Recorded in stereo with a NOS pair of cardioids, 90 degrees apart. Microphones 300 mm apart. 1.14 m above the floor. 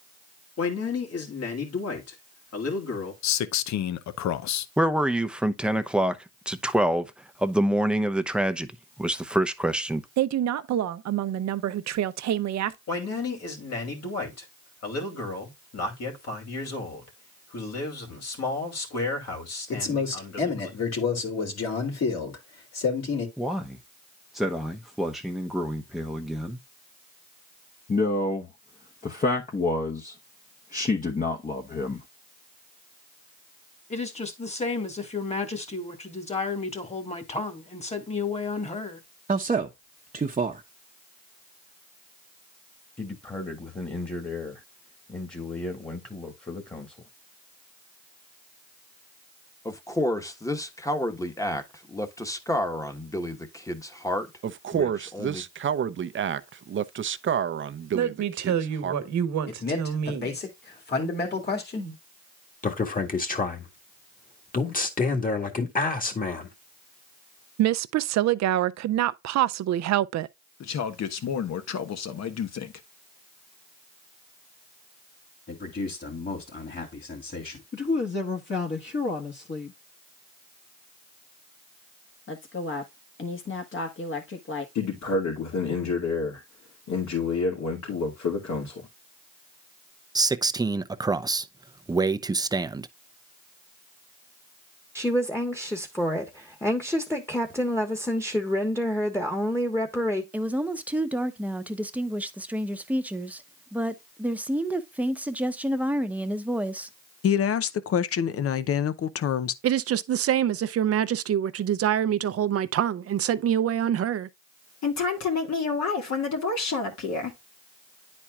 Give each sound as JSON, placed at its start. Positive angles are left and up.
{"t": 0.6, "sound": "a man speaking", "azimuth_deg": 50, "distance_m": 2.5}
{"t": 3.2, "sound": "a man speaking", "azimuth_deg": 70, "distance_m": 0.7}
{"t": 4.8, "sound": "a man speaking", "azimuth_deg": -5, "distance_m": 0.7}
{"t": 10.2, "sound": "a woman speaking", "azimuth_deg": -60, "distance_m": 0.7}
{"t": 12.9, "sound": "a man speaking", "azimuth_deg": 55, "distance_m": 2.5}
{"t": 19.7, "sound": "a man speaking", "azimuth_deg": 55, "distance_m": 2.5}
{"t": 23.4, "sound": "a man speaking", "azimuth_deg": 0, "distance_m": 0.8}
{"t": 27.9, "sound": "a man speaking", "azimuth_deg": 25, "distance_m": 1.0}
{"t": 33.9, "sound": "a woman speaking", "azimuth_deg": 20, "distance_m": 2.0}
{"t": 39.3, "sound": "a man speaking", "azimuth_deg": -25, "distance_m": 0.9}
{"t": 43.0, "sound": "a man speaking", "azimuth_deg": 15, "distance_m": 1.8}
{"t": 49.6, "sound": "a man speaking", "azimuth_deg": 10, "distance_m": 1.2}
{"t": 54.4, "sound": "a man speaking", "azimuth_deg": -40, "distance_m": 0.6}
{"t": 57.9, "sound": "a woman speaking", "azimuth_deg": -70, "distance_m": 1.3}
{"t": 59.5, "sound": "a man speaking", "azimuth_deg": 35, "distance_m": 2.0}
{"t": 62.6, "sound": "a man speaking", "azimuth_deg": 30, "distance_m": 1.8}
{"t": 67.6, "sound": "a woman speaking", "azimuth_deg": -65, "distance_m": 0.5}
{"t": 70.6, "sound": "a man speaking", "azimuth_deg": 60, "distance_m": 1.2}
{"t": 75.5, "sound": "a man speaking", "azimuth_deg": 30, "distance_m": 2.5}
{"t": 77.7, "sound": "a woman speaking", "azimuth_deg": 35, "distance_m": 1.5}
{"t": 82.3, "sound": "a woman speaking", "azimuth_deg": 40, "distance_m": 1.5}
{"t": 84.8, "sound": "a man speaking", "azimuth_deg": 65, "distance_m": 2.5}
{"t": 90.2, "sound": "a man speaking", "azimuth_deg": -15, "distance_m": 0.6}
{"t": 95.0, "sound": "a woman speaking", "azimuth_deg": 5, "distance_m": 1.4}
{"t": 100.3, "sound": "a woman speaking", "azimuth_deg": -5, "distance_m": 0.9}
{"t": 107.2, "sound": "a woman speaking", "azimuth_deg": 50, "distance_m": 0.7}
{"t": 109.6, "sound": "a woman speaking", "azimuth_deg": -50, "distance_m": 0.6}
{"t": 114.8, "sound": "a woman speaking", "azimuth_deg": 65, "distance_m": 2.0}